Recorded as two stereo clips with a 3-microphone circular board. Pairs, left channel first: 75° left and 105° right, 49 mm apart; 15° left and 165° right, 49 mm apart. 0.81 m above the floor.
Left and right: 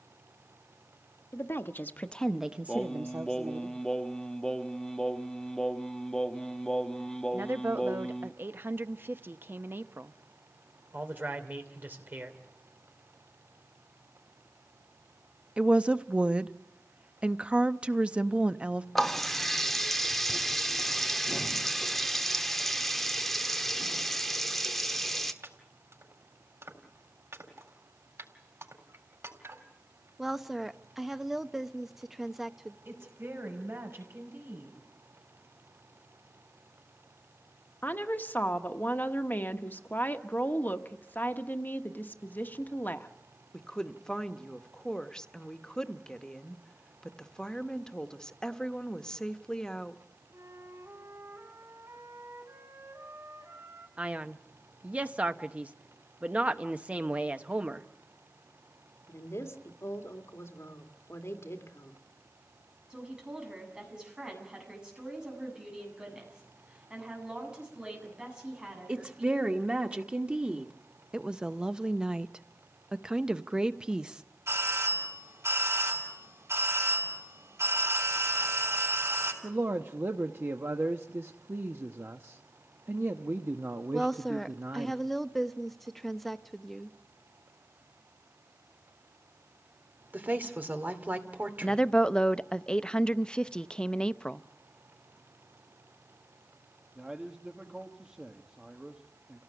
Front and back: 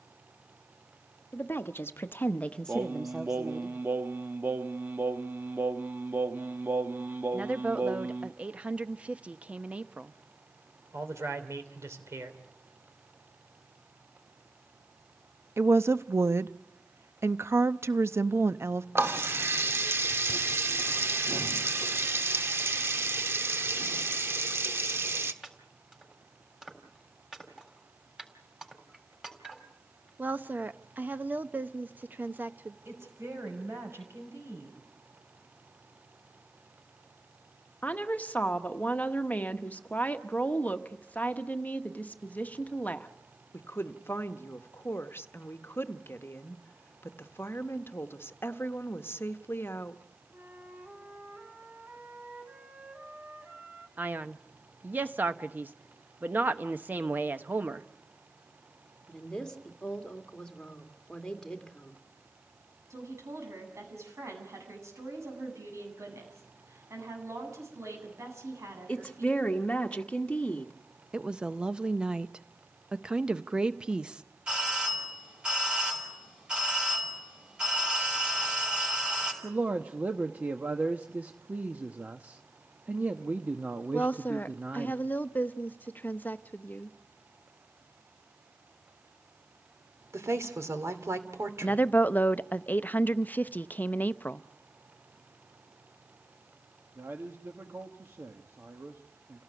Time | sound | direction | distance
1.3 | a woman speaking | 55° left | 1.4 m
2.7 | singing | 150° left | 0.9 m
7.3 | a woman speaking | 110° right | 0.7 m
10.9 | a man speaking | 150° right | 3 m
15.6 | a woman speaking | 165° right | 0.7 m
18.9 | a running tap | 160° left | 1.3 m
25.4 | chopping | 90° right | 4 m
30.2 | a woman speaking | 175° left | 0.8 m
32.9 | a woman speaking | 135° right | 6 m
37.8 | a woman speaking | 55° left | 1.2 m
43.5 | a woman speaking | straight ahead | 1.0 m
50.3 | a flute | 110° right | 4 m
54.0 | a man speaking | 150° right | 1.0 m
59.1 | a woman speaking | 90° left | 2 m
62.9 | a woman speaking | 175° right | 8.5 m
68.9 | a woman speaking | 50° right | 1.3 m
71.1 | a woman speaking | 135° right | 0.7 m
74.5 | a doorbell | 95° right | 5 m
79.4 | a man speaking | 120° right | 1.0 m
83.9 | a woman speaking | 10° right | 0.8 m
90.1 | a woman speaking | 155° right | 2.5 m
91.6 | a woman speaking | 15° left | 0.5 m
97.0 | a man speaking | 175° right | 1.4 m